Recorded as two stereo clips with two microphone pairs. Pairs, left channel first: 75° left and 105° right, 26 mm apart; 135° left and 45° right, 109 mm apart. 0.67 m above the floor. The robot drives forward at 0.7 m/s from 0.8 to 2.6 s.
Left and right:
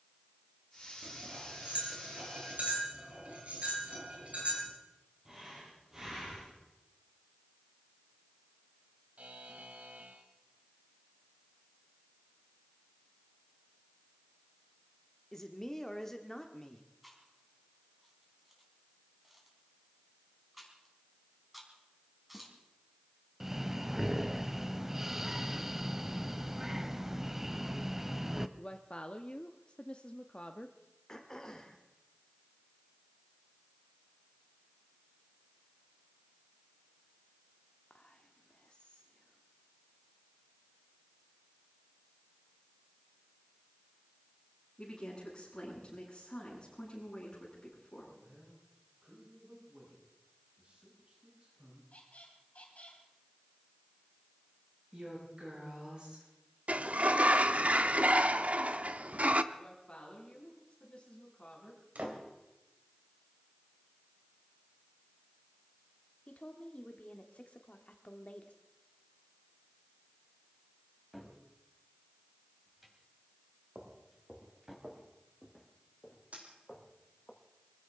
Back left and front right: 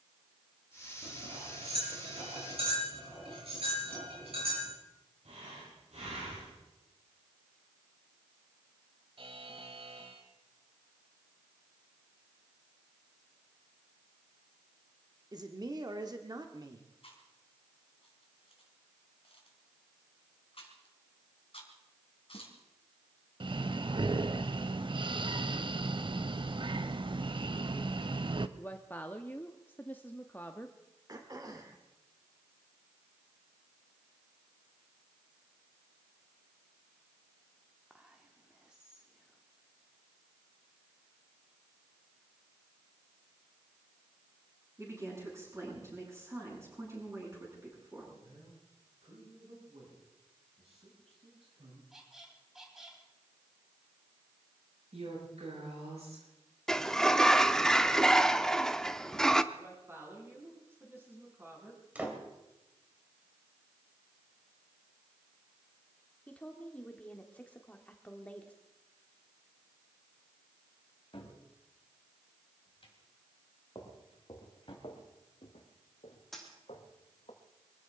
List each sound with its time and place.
1.0 s cutlery clinking: 65° right, 6.5 m; by 4.7 s 70° right, 6 m
5.2 s breathing: 40° right, 7 m
9.2 s a buzzer: 80° right, 1.8 m
15.3 s a man speaking: straight ahead, 1.3 m
17.0 s chewing: 165° left, 3 m
23.4 s breathing: 30° right, 0.6 m
28.6 s a woman speaking: 70° left, 0.8 m
31.1 s throat clearing: 5° left, 2 m
37.9 s whispering: 35° left, 1.2 m
44.8 s a woman speaking: 20° left, 8.5 m
48.1 s a man speaking: 60° right, 7 m
51.9 s a squeak: 40° left, 3 m
54.9 s a woman speaking: 55° right, 9.5 m
56.7 s a sliding door: 135° right, 0.6 m
59.5 s a woman speaking: 25° left, 6.5 m
62.0 s a door slam: 120° right, 2.5 m
66.3 s a woman speaking: 60° left, 1.5 m
71.1 s a cupboard door: 175° left, 3 m
73.8 s footsteps: 175° right, 5 m; by 77.3 s 125° left, 3 m
76.3 s a dropped coin: 135° right, 3 m